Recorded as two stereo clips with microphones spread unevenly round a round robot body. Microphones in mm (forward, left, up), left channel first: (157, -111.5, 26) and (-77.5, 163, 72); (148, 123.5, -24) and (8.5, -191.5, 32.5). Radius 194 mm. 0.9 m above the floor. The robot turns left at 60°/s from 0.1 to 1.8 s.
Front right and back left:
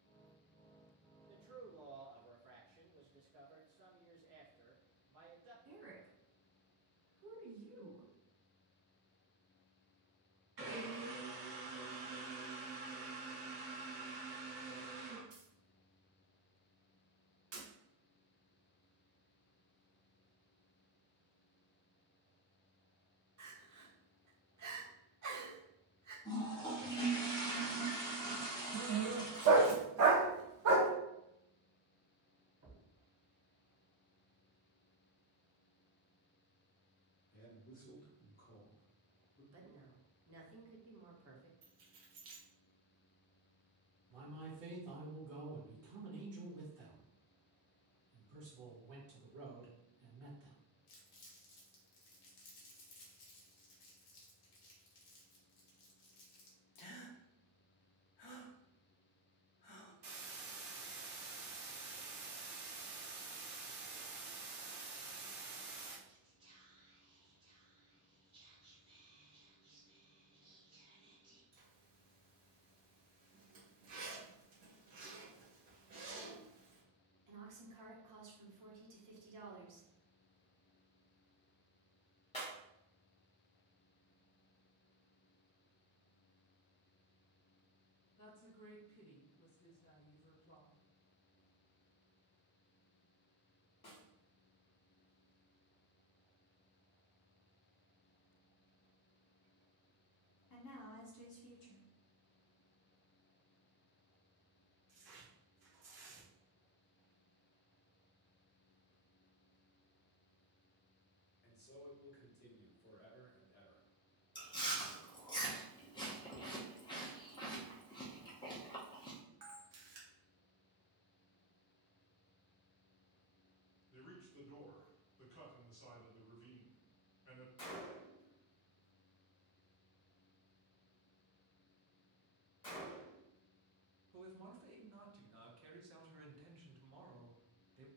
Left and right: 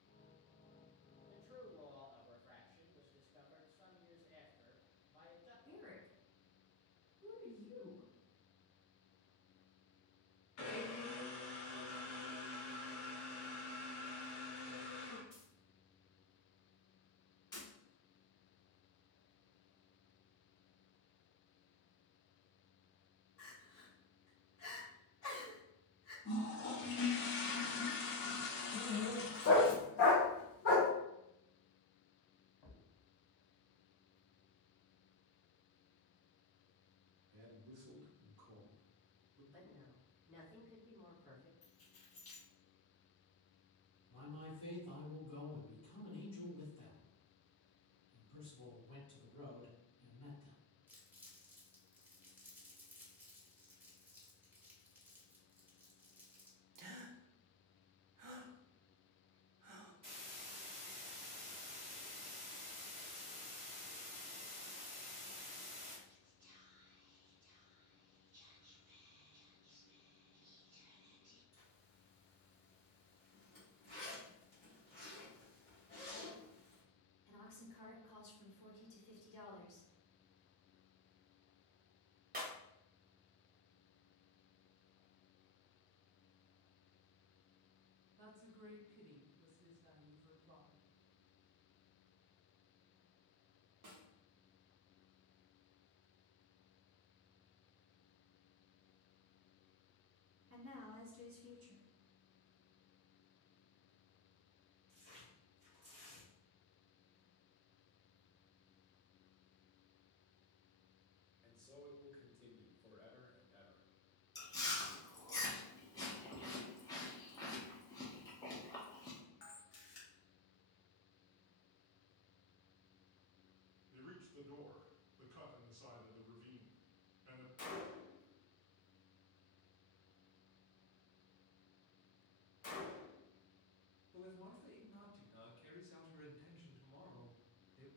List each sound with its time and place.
1.3 s a man speaking: 155° left, 0.7 m; by 5.5 s 120° left, 0.7 m
5.7 s a woman speaking: 155° left, 1.7 m
10.6 s a blender: 115° left, 1.5 m
15.3 s a dropped coin: 165° left, 1.2 m
17.5 s breaking glass: 150° left, 1.3 m
23.4 s crying: 95° left, 1.3 m
26.2 s a toilet flushing: 25° left, 0.7 m
28.7 s a dog barking: 120° left, 0.5 m
32.6 s a thud: 75° left, 0.9 m
37.3 s a man speaking: 85° right, 0.9 m
39.5 s a woman speaking: 145° left, 0.7 m
41.6 s keys jangling: 105° left, 1.0 m
44.1 s a man speaking: 145° left, 1.5 m
50.9 s crumpling: 30° right, 0.7 m
56.8 s a gasp: 80° right, 0.5 m
60.0 s a hiss: 175° left, 0.6 m
66.1 s whispering: 150° right, 0.8 m
71.5 s a zipper: 140° left, 1.3 m
77.3 s a woman speaking: 95° left, 1.0 m
82.3 s breaking glass: 125° right, 0.5 m
88.2 s a woman speaking: 90° right, 1.0 m
93.8 s a snare drum: 100° right, 0.7 m
100.5 s a woman speaking: 65° right, 1.1 m
104.9 s tearing paper: 165° left, 1.0 m
111.4 s a man speaking: 10° right, 1.2 m
114.3 s chewing: 10° left, 0.6 m
119.4 s a camera shutter: 105° left, 0.9 m
123.9 s a man speaking: 80° right, 1.1 m
127.6 s a gunshot: 20° left, 0.6 m
134.1 s a man speaking: 90° left, 0.7 m